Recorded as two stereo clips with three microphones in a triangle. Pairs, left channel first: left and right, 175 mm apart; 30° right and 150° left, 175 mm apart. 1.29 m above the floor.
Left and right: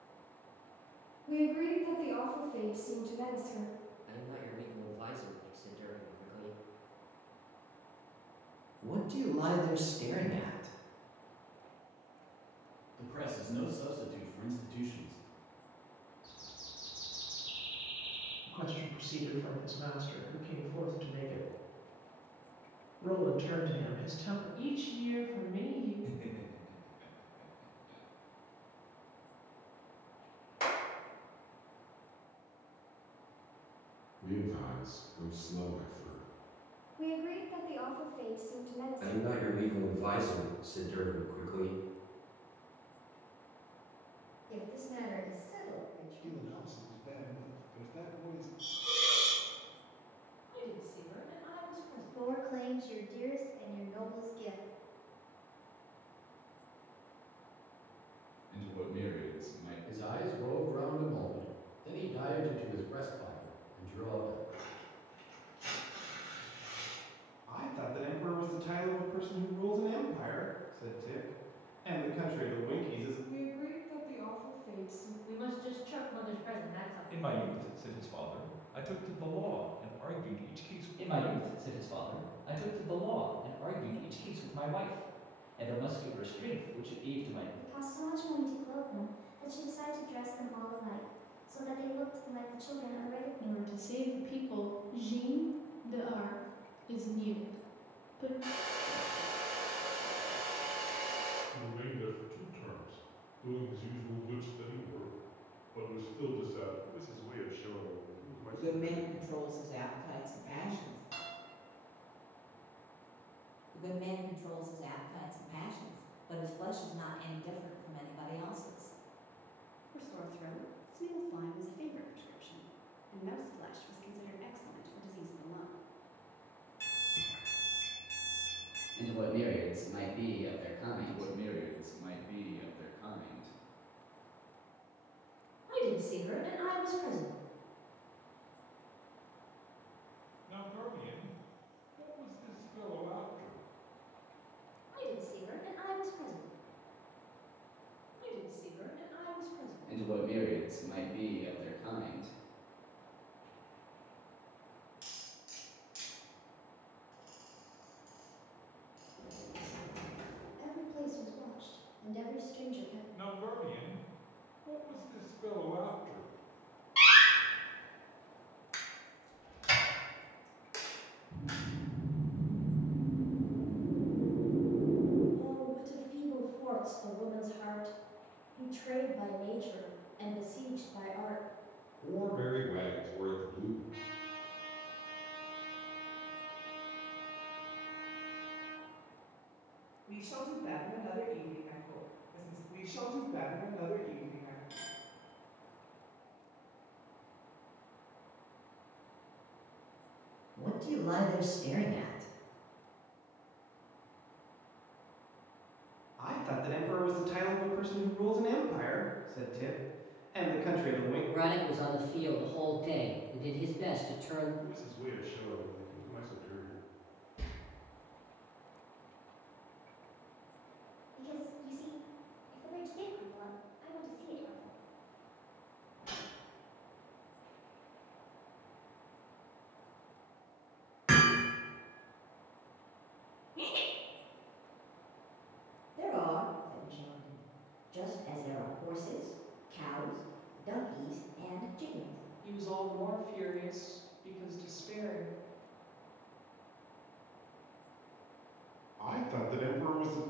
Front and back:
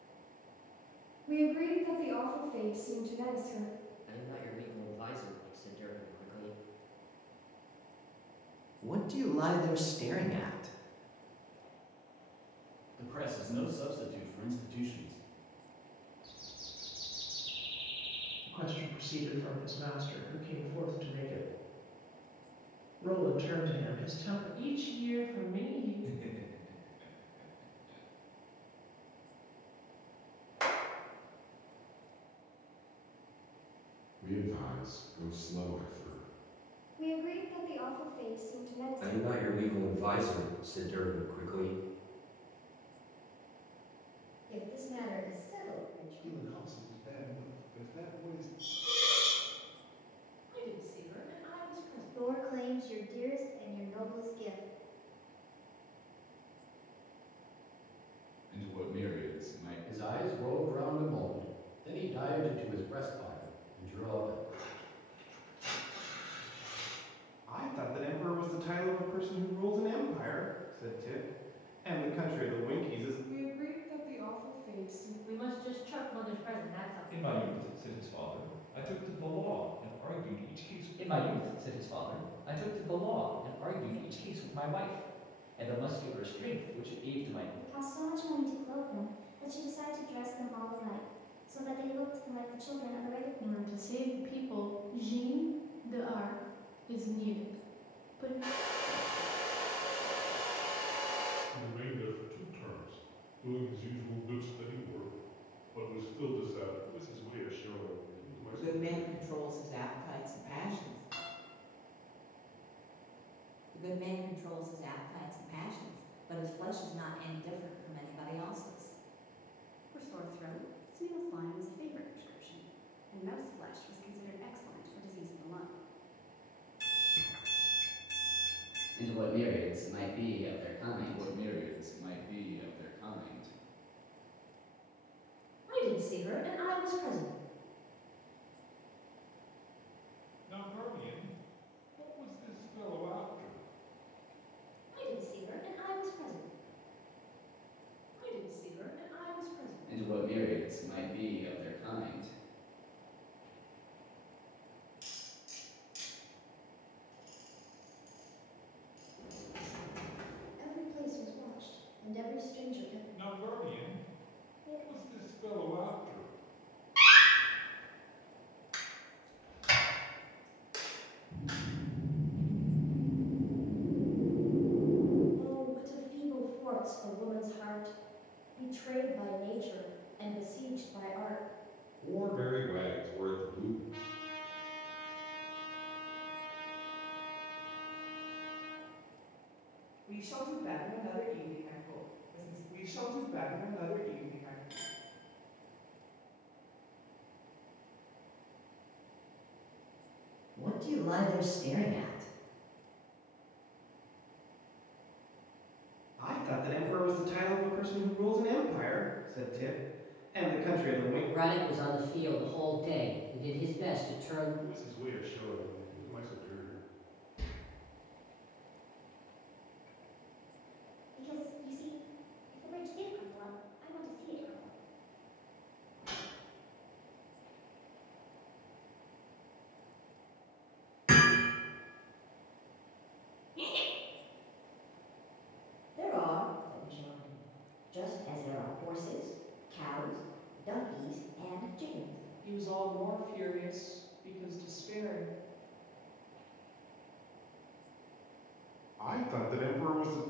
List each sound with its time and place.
1.3 s a woman speaking: 145° left, 0.5 m
4.1 s a man speaking: 55° right, 0.5 m
8.8 s a man speaking: 120° right, 0.6 m
13.0 s a man speaking: 75° left, 1.5 m
16.2 s a bird: 170° right, 0.5 m
18.5 s a woman speaking: 125° left, 1.1 m
24.6 s a woman speaking: 50° left, 0.6 m
26.0 s laughter: 100° left, 1.2 m
30.6 s a clap: 60° left, 1.8 m
34.2 s a man speaking: 135° left, 0.8 m
37.0 s a woman speaking: 10° left, 0.7 m
39.0 s a man speaking: 105° left, 1.1 m
44.5 s a woman speaking: 90° left, 1.6 m
46.2 s a man speaking: 40° left, 0.8 m
48.6 s a hiss: 10° right, 0.6 m
50.5 s a woman speaking: 150° left, 0.9 m
52.1 s a woman speaking: 80° left, 1.2 m
58.5 s a man speaking: 65° left, 2.0 m
59.9 s a man speaking: 60° left, 1.5 m
64.5 s tearing paper: 45° left, 1.6 m
67.5 s a man speaking: 130° right, 0.6 m
73.3 s a woman speaking: 135° left, 0.6 m
75.2 s a woman speaking: 75° left, 1.9 m
77.1 s a man speaking: straight ahead, 0.8 m
81.0 s a man speaking: 145° right, 0.9 m
87.5 s a woman speaking: 100° left, 1.5 m
93.4 s a woman speaking: 45° left, 0.6 m
98.4 s a hair dryer: 75° left, 1.4 m
101.5 s a man speaking: 60° left, 1.5 m
106.8 s a man speaking: 15° left, 0.5 m
108.5 s a woman speaking: 50° left, 1.1 m
111.1 s a guitar: 50° left, 1.2 m
113.7 s a woman speaking: 145° left, 0.7 m
119.9 s a woman speaking: 45° left, 0.6 m
126.8 s an alarm clock: 135° left, 0.5 m
128.9 s a man speaking: 85° left, 1.4 m
130.9 s a man speaking: 160° right, 0.6 m
135.7 s a woman speaking: 45° left, 1.9 m
140.5 s a man speaking: 75° right, 0.6 m
144.9 s a woman speaking: 15° left, 0.6 m
148.2 s a woman speaking: 80° left, 1.1 m
149.9 s a man speaking: 90° left, 1.2 m
155.0 s cutlery clinking: 175° right, 0.8 m
159.2 s typing on a keyboard: 45° left, 0.7 m
160.6 s a woman speaking: 140° left, 0.9 m
163.2 s a man speaking: 15° left, 0.7 m
167.0 s a door slam: 40° left, 1.0 m
168.7 s a dropped coin: 135° left, 0.6 m
171.3 s a whoosh: 100° right, 0.7 m
175.3 s a woman speaking: 45° left, 1.1 m
182.0 s a man speaking: 110° left, 1.0 m
183.9 s a trumpet: 95° right, 0.7 m
190.1 s a woman speaking: 50° left, 1.4 m
192.7 s a woman speaking: 30° left, 0.7 m
194.7 s a clink: 70° left, 0.7 m
200.6 s a man speaking: 105° left, 1.5 m
206.2 s a man speaking: 175° left, 0.7 m
211.3 s a man speaking: 95° left, 1.2 m
214.6 s a man speaking: 110° left, 1.1 m
217.4 s a door slam: 40° left, 1.2 m
221.2 s a woman speaking: 60° left, 1.7 m
225.9 s a whoosh: 55° left, 1.6 m
231.1 s hammering: 175° right, 1.0 m
233.6 s laughter: 15° left, 0.7 m
236.0 s a woman speaking: 80° right, 0.9 m
242.4 s a woman speaking: straight behind, 0.9 m
249.0 s a man speaking: 135° right, 0.6 m